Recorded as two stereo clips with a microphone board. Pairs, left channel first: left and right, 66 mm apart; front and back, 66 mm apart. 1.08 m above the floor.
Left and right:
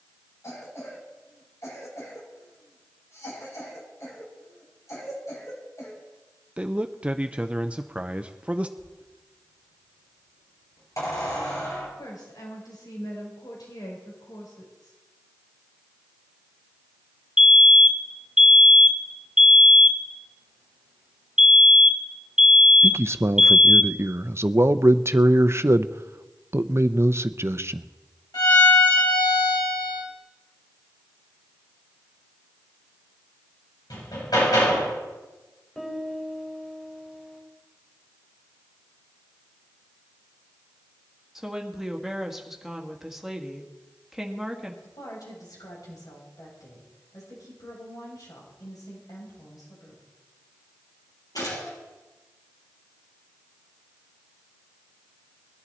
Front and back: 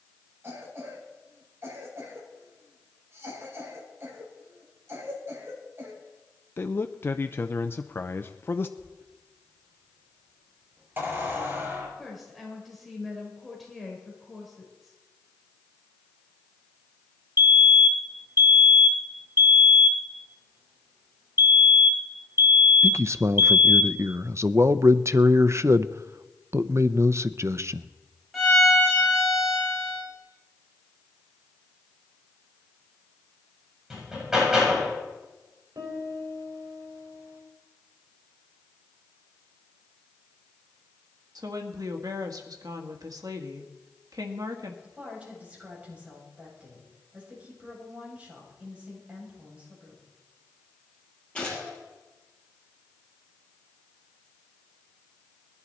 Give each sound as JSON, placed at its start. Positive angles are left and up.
{"t": 0.4, "sound": "a cough", "azimuth_deg": 130, "distance_m": 7.0}
{"t": 6.6, "sound": "a man speaking", "azimuth_deg": -30, "distance_m": 0.6}
{"t": 8.8, "sound": "a squeak", "azimuth_deg": 125, "distance_m": 5.5}
{"t": 12.0, "sound": "a woman speaking", "azimuth_deg": 90, "distance_m": 4.5}
{"t": 17.4, "sound": "a fire alarm", "azimuth_deg": -155, "distance_m": 1.2}
{"t": 22.8, "sound": "a man speaking", "azimuth_deg": -135, "distance_m": 0.5}
{"t": 28.3, "sound": "a violin", "azimuth_deg": 85, "distance_m": 4.5}
{"t": 33.9, "sound": "hammering", "azimuth_deg": 100, "distance_m": 6.0}
{"t": 35.8, "sound": "a piano", "azimuth_deg": 165, "distance_m": 5.0}
{"t": 41.4, "sound": "a woman speaking", "azimuth_deg": -175, "distance_m": 1.7}
{"t": 44.8, "sound": "a woman speaking", "azimuth_deg": 110, "distance_m": 7.0}
{"t": 51.4, "sound": "a gunshot", "azimuth_deg": 75, "distance_m": 5.5}